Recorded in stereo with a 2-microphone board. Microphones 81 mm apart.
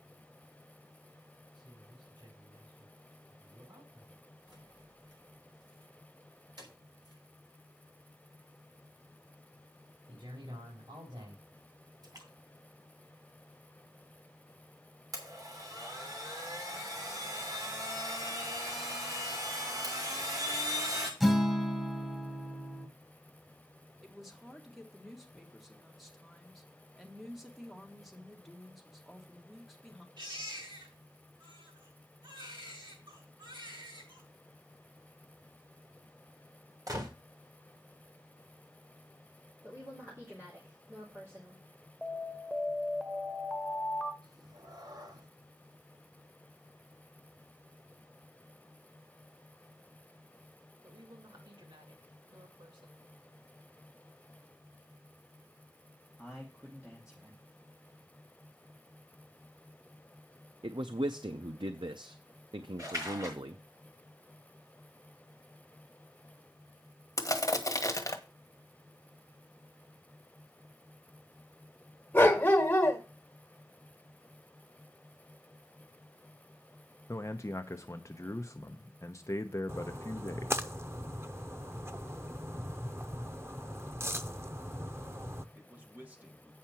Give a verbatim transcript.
Jerry Don all day. It was hard to get the newspapers in those times, and news of the armies and their doings was often weeks behind. But we will not be dramatic, nor personal. But we will not be dramatic, nor personal. I couldn't answer him. It was Wisting who did this, thinking presumably. Though Antiochus went to Jerusalem and stayed there but a few days.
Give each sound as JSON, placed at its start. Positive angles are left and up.
{"t": 1.5, "sound": "a man speaking", "side_deg": -80, "distance_m": 5.5}
{"t": 4.5, "sound": "keys jangling", "side_deg": -60, "distance_m": 5.5}
{"t": 10.1, "sound": "a man speaking", "side_deg": -80, "distance_m": 4.0}
{"t": 12.0, "sound": "a splash", "side_deg": -55, "distance_m": 3.0}
{"t": 15.1, "sound": "a blender", "side_deg": -45, "distance_m": 3.0}
{"t": 21.2, "sound": "a guitar", "side_deg": 0, "distance_m": 1.3}
{"t": 24.0, "sound": "a woman speaking", "side_deg": 0, "distance_m": 2.0}
{"t": 30.2, "sound": "a baby crying", "side_deg": -70, "distance_m": 7.0}
{"t": 36.9, "sound": "a gunshot", "side_deg": -50, "distance_m": 1.9}
{"t": 39.6, "sound": "a woman speaking", "side_deg": -35, "distance_m": 3.5}
{"t": 42.0, "sound": "an alarm", "side_deg": 5, "distance_m": 0.9}
{"t": 44.2, "sound": "a cat meowing", "side_deg": -50, "distance_m": 1.1}
{"t": 50.8, "sound": "a woman speaking", "side_deg": -80, "distance_m": 3.0}
{"t": 56.2, "sound": "a man speaking", "side_deg": -10, "distance_m": 2.0}
{"t": 60.6, "sound": "a man speaking", "side_deg": -70, "distance_m": 0.6}
{"t": 62.8, "sound": "a splash", "side_deg": -50, "distance_m": 5.0}
{"t": 67.2, "sound": "crushing", "side_deg": 40, "distance_m": 1.3}
{"t": 72.1, "sound": "a dog barking", "side_deg": 20, "distance_m": 1.7}
{"t": 77.1, "sound": "a man speaking", "side_deg": 35, "distance_m": 0.7}
{"t": 79.7, "sound": "a splash", "side_deg": -30, "distance_m": 0.6}
{"t": 85.5, "sound": "a man speaking", "side_deg": -20, "distance_m": 2.0}